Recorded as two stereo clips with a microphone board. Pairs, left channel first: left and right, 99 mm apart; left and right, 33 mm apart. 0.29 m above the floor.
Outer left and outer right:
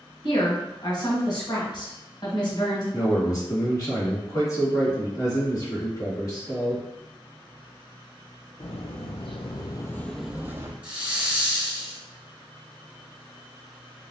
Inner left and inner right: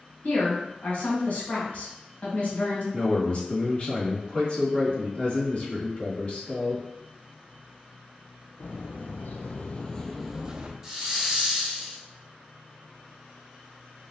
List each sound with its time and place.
0.2 s a woman speaking: 50° left (ahead or behind), 1.8 m
2.9 s a man speaking: 35° left (ahead or behind), 2.0 m
8.6 s footsteps: 80° left, 1.1 m; by 10.7 s 30° right (ahead or behind), 0.7 m
10.8 s a hiss: 15° right (ahead or behind), 1.4 m